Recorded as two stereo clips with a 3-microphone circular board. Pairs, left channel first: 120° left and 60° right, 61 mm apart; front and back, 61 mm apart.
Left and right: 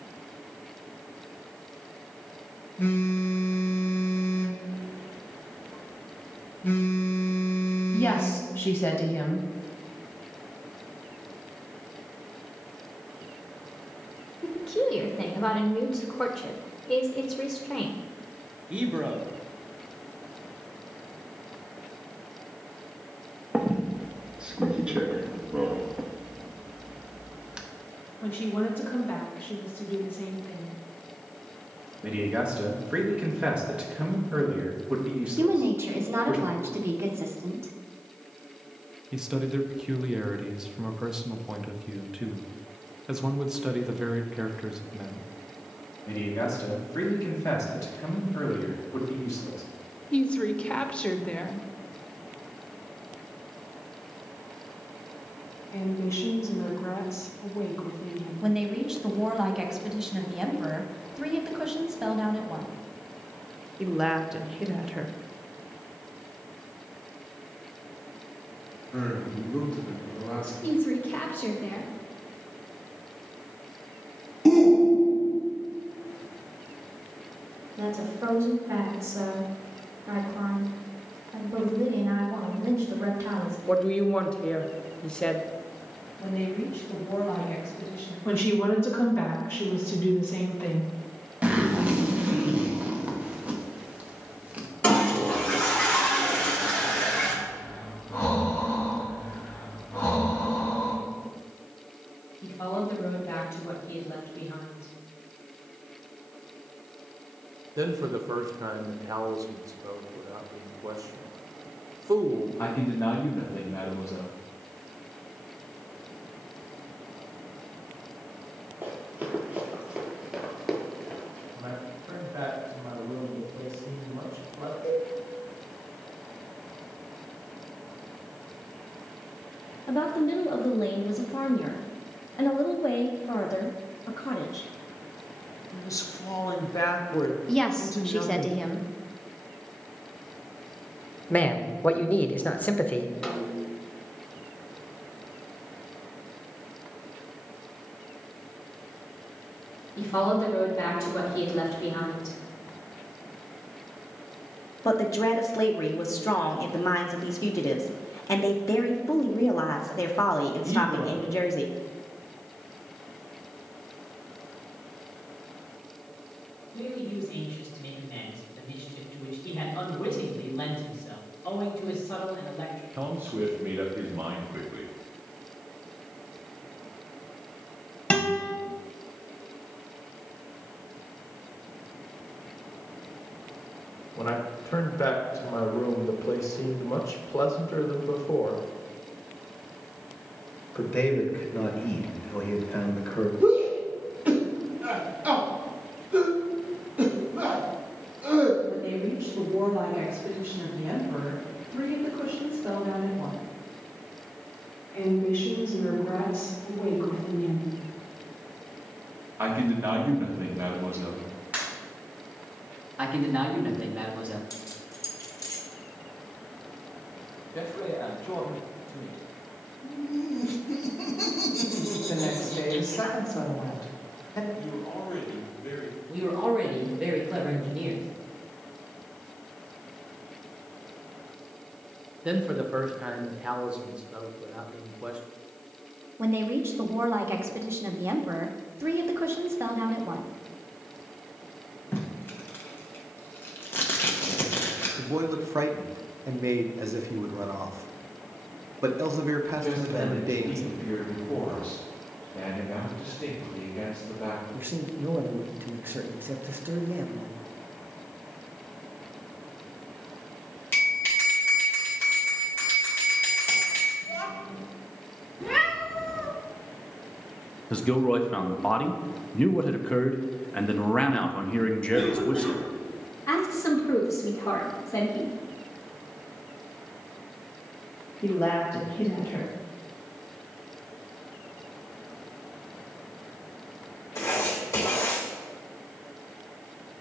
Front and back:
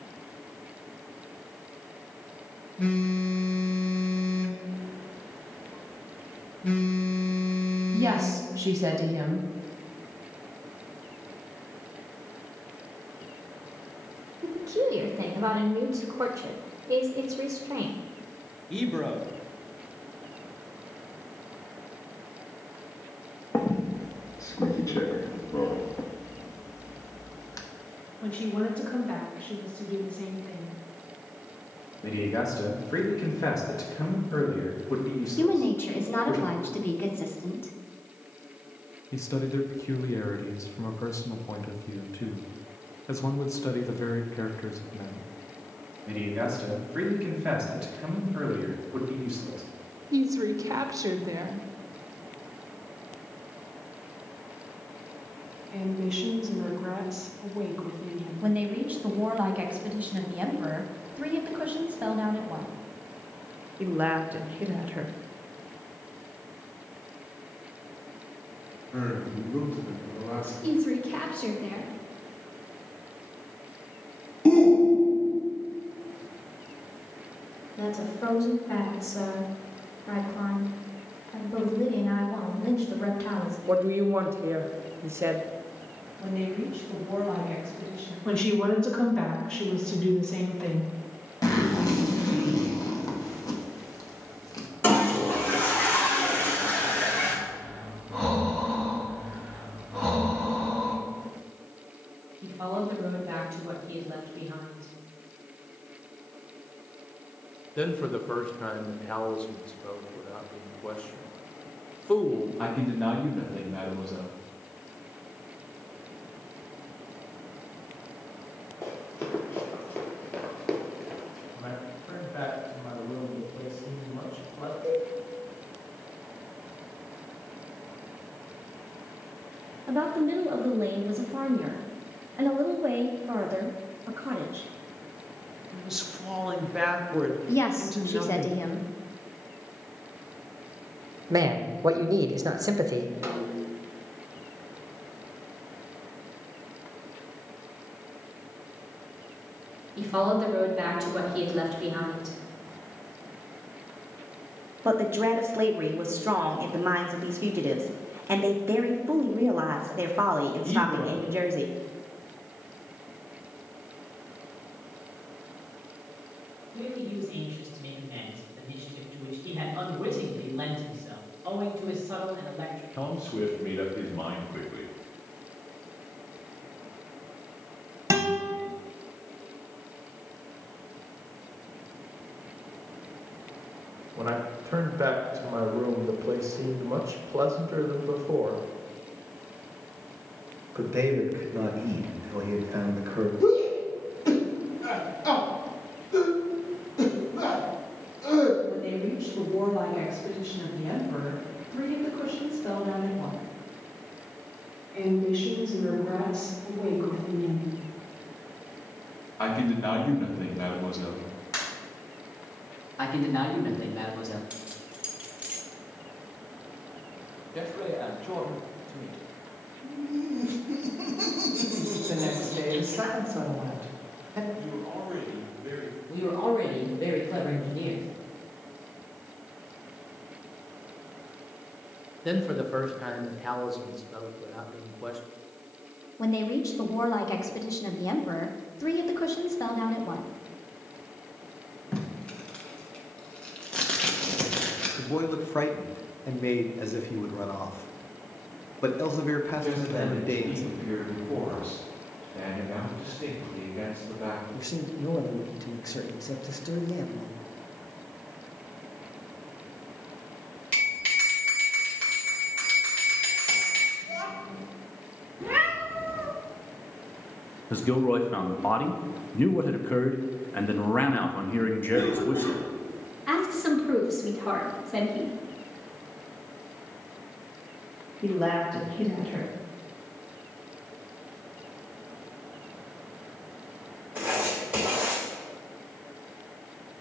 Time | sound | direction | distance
2.8 | a phone buzzing | 65° left | 0.6 m
7.9 | a woman speaking | 165° left | 1.1 m
14.4 | a woman speaking | straight behind | 0.6 m
18.7 | a man speaking | 70° right | 0.7 m
23.5 | a squeak | 15° left | 0.7 m
28.2 | a woman speaking | 70° left | 1.4 m
32.0 | a man speaking | 10° left | 1.4 m
35.4 | a woman speaking | 40° right | 0.8 m
39.1 | a man speaking | 20° left | 0.6 m
46.1 | a man speaking | 110° left | 1.6 m
50.1 | a woman speaking | 170° right | 0.5 m
55.7 | a woman speaking | 100° left | 1.0 m
58.4 | a woman speaking | 135° right | 0.8 m
63.8 | a woman speaking | 140° right | 0.5 m
68.9 | a man speaking | 50° left | 1.7 m
70.6 | a woman speaking | 65° left | 1.3 m
74.5 | a shout | 35° left | 0.7 m
77.8 | a woman speaking | 30° right | 1.8 m
83.7 | a woman speaking | 175° right | 0.6 m
86.2 | a woman speaking | 80° left | 1.5 m
88.2 | a woman speaking | 75° left | 1.7 m
91.4 | a zipper | 5° left | 0.9 m
94.8 | a toilet flushing | 50° left | 1.8 m
97.4 | breathing | 80° left | 2.0 m
102.4 | a woman speaking | 145° left | 2 m
107.8 | a man speaking | 70° right | 0.6 m
112.6 | a man speaking | 85° left | 0.7 m
118.8 | running footsteps | 15° right | 1.7 m
121.5 | a man speaking | 40° right | 2.5 m
124.8 | a cowbell | 115° left | 2 m
129.9 | a woman speaking | 130° left | 0.5 m
135.7 | a woman speaking | 100° left | 0.8 m
137.5 | a woman speaking | 40° left | 0.6 m
141.3 | a man speaking | straight behind | 0.5 m
143.2 | a snare drum | 165° right | 0.7 m
150.0 | a woman speaking | 95° left | 2.5 m
154.8 | a woman speaking | 135° left | 0.6 m
160.6 | a man speaking | 45° right | 2 m
166.7 | a man speaking | 125° left | 1.9 m
172.9 | a man speaking | 25° right | 0.7 m
178.1 | a guitar | 175° left | 0.9 m
184.2 | a man speaking | 150° left | 0.9 m
190.8 | a man speaking | 160° left | 0.9 m
193.4 | a shout | 5° left | 1.2 m
198.7 | a woman speaking | 20° right | 3 m
204.9 | a woman speaking | 85° left | 2.5 m
209.4 | a man speaking | 20° right | 1.4 m
211.5 | a pop | 5° left | 2 m
213.0 | a man speaking | 5° left | 1.5 m
214.5 | keys jangling | 110° left | 0.9 m
217.5 | a man speaking | 70° left | 1.5 m
219.8 | laughter | 130° left | 0.8 m
222.1 | a woman speaking | 125° left | 1.5 m
224.5 | a man speaking | 125° left | 1.7 m
226.1 | a man speaking | 10° left | 1.0 m
232.2 | a man speaking | 100° right | 0.7 m
236.2 | a woman speaking | 20° right | 0.8 m
241.9 | tape being pulled | 70° left | 0.9 m
245.0 | a man speaking | 40° right | 0.6 m
249.6 | a man speaking | 60° left | 2.5 m
254.5 | a man speaking | 5° right | 0.7 m
260.7 | a bell | 70° left | 2.5 m
264.0 | a child speaking | 170° left | 0.9 m
265.4 | a cat meowing | 170° right | 1.2 m
267.7 | a man speaking | 50° left | 0.6 m
271.9 | a cough | 30° left | 1.1 m
273.3 | a woman speaking | 95° left | 1.4 m
278.2 | a woman speaking | 80° left | 1.0 m
284.1 | writing | 120° left | 2.5 m